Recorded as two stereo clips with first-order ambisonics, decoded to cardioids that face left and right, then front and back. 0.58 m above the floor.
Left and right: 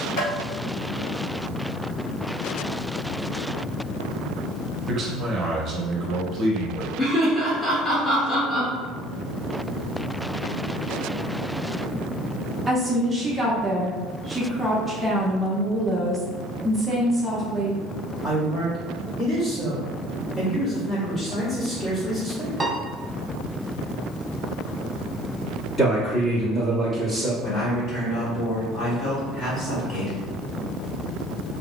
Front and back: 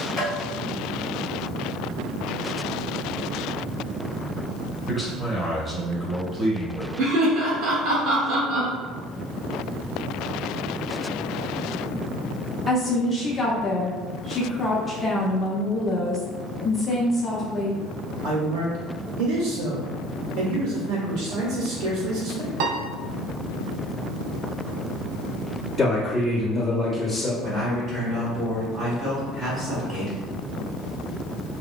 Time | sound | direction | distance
0.2 | tapping | 75° left | 1.4 m
4.9 | a man speaking | 85° right | 0.8 m
7.0 | laughter | 175° left | 0.9 m
12.7 | a woman speaking | 25° right | 0.7 m
18.2 | a man speaking | 170° left | 1.5 m
22.6 | a piano | 165° right | 0.5 m
25.8 | a man speaking | 60° left | 1.0 m
27.4 | a man speaking | 125° left | 1.9 m